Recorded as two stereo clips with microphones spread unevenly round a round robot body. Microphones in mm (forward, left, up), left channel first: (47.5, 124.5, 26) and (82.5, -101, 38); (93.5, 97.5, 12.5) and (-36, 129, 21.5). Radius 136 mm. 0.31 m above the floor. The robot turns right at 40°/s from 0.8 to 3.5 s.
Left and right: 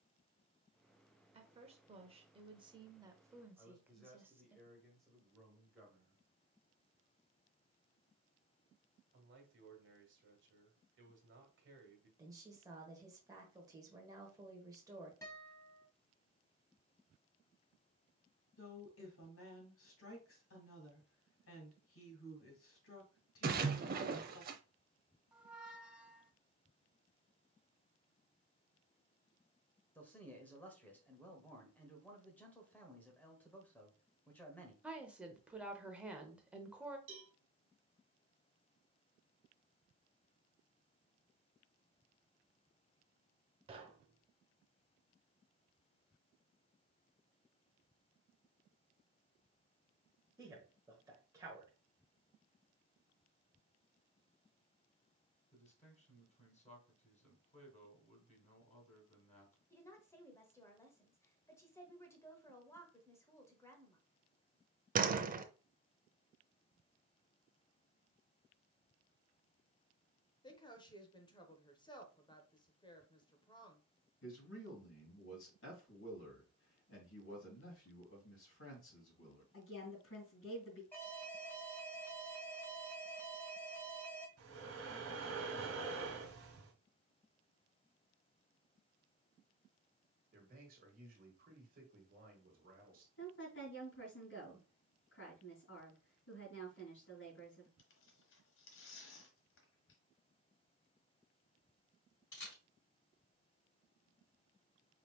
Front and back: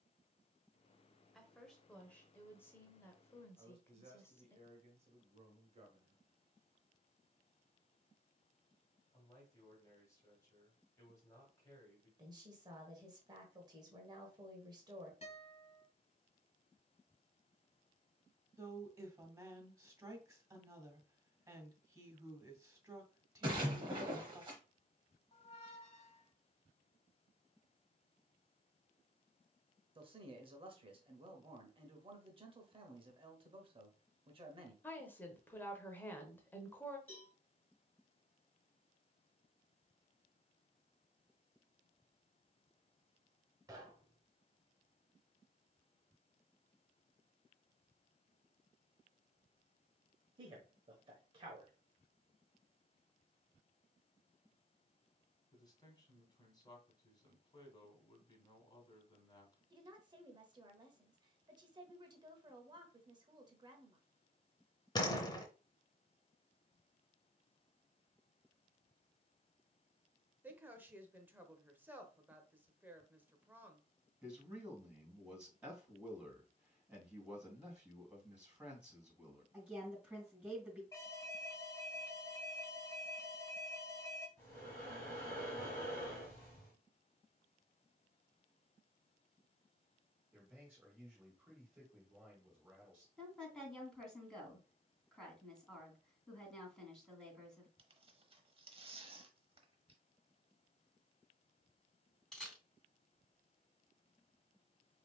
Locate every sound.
1.3 s a woman speaking: 95° right, 0.9 m; by 4.6 s 5° right, 0.9 m
3.6 s a man speaking: 175° right, 1.5 m
9.1 s a man speaking: 75° right, 1.9 m
12.2 s a woman speaking: 150° right, 1.4 m
15.2 s a guitar: 25° left, 1.9 m
18.6 s a woman speaking: 100° left, 2 m
23.4 s a splash: 130° right, 0.7 m
25.3 s a squeak: 5° left, 1.1 m
29.9 s a man speaking: 170° left, 1.1 m
34.8 s a woman speaking: 5° left, 0.8 m
37.1 s a cowbell: 85° right, 2 m
43.7 s knocking: 135° right, 0.7 m
50.4 s a man speaking: 155° right, 1.2 m
55.5 s a man speaking: 40° left, 2.5 m
59.7 s a woman speaking: 160° left, 1.1 m
65.0 s a door slam: 45° right, 0.7 m
70.4 s a woman speaking: 100° left, 0.9 m
74.2 s a man speaking: 85° left, 3 m
79.5 s a woman speaking: 85° left, 3 m
80.9 s an alarm: 25° left, 1.7 m
84.4 s breathing: 90° right, 2.0 m
90.3 s a man speaking: 115° right, 1.9 m
93.2 s a woman speaking: 70° left, 3 m
97.8 s tearing paper: 120° left, 1.0 m
102.3 s a camera shutter: 70° left, 3 m